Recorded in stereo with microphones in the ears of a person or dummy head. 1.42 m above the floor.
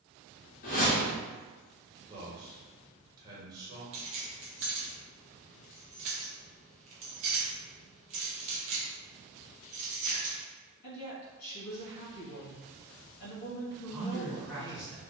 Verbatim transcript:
Thus, ten stop. And yet she was a happy woman, and a woman who Ponder and practice them.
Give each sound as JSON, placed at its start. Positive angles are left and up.
{"t": 0.6, "sound": "a whoosh", "side_deg": 40, "distance_m": 1.1}
{"t": 2.0, "sound": "a man speaking", "side_deg": -20, "distance_m": 1.4}
{"t": 3.9, "sound": "keys jangling", "side_deg": -40, "distance_m": 0.9}
{"t": 10.8, "sound": "a woman speaking", "side_deg": 65, "distance_m": 1.9}
{"t": 13.9, "sound": "a man speaking", "side_deg": -5, "distance_m": 1.9}